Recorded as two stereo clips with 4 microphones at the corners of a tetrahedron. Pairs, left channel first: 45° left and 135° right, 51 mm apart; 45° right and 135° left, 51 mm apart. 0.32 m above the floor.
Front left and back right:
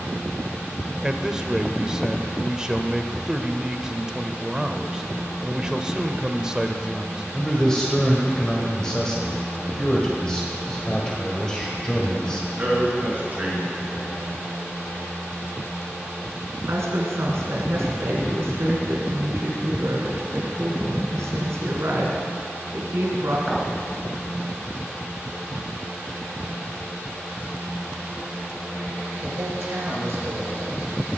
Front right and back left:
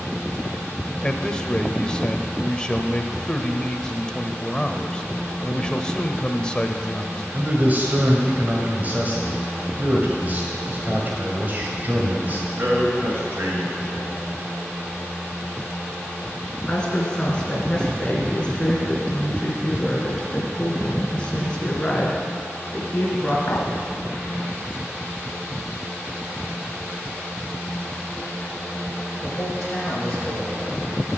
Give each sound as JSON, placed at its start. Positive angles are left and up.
{"t": 1.0, "sound": "a man speaking", "azimuth_deg": -85, "distance_m": 0.9}
{"t": 7.3, "sound": "a man speaking", "azimuth_deg": 115, "distance_m": 1.8}
{"t": 12.6, "sound": "a man speaking", "azimuth_deg": 180, "distance_m": 3.5}
{"t": 16.7, "sound": "a woman speaking", "azimuth_deg": -115, "distance_m": 3.0}
{"t": 23.5, "sound": "a clink", "azimuth_deg": -50, "distance_m": 1.3}
{"t": 29.2, "sound": "a man speaking", "azimuth_deg": -115, "distance_m": 5.0}